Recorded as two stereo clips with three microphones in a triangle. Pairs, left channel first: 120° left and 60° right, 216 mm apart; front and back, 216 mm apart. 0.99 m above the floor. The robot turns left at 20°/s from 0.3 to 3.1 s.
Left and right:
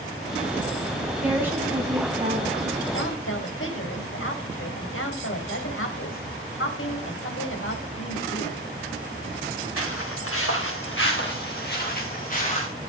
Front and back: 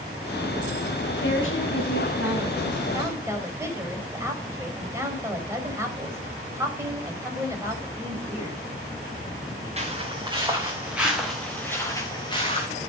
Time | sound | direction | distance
1.2 | a woman speaking | 25° left | 7.5 m
2.9 | a woman speaking | 105° left | 4.5 m
9.8 | footsteps | 120° left | 4.5 m